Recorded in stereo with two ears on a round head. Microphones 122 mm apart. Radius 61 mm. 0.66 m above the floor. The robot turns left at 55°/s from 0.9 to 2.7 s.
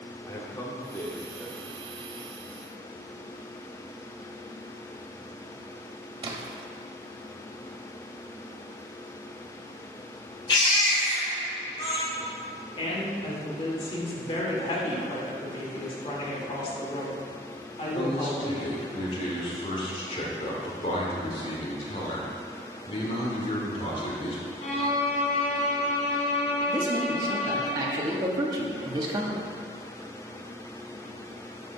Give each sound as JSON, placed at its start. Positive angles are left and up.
{"t": 0.3, "sound": "a man speaking", "azimuth_deg": 25, "distance_m": 1.7}
{"t": 6.2, "sound": "a splash", "side_deg": -35, "distance_m": 1.0}
{"t": 10.5, "sound": "a baby crying", "side_deg": 35, "distance_m": 2.0}
{"t": 12.8, "sound": "a woman speaking", "side_deg": 40, "distance_m": 2.0}
{"t": 17.9, "sound": "a man speaking", "side_deg": 40, "distance_m": 2.0}
{"t": 24.6, "sound": "a violin", "side_deg": 50, "distance_m": 2.5}
{"t": 26.7, "sound": "a man speaking", "side_deg": -30, "distance_m": 1.2}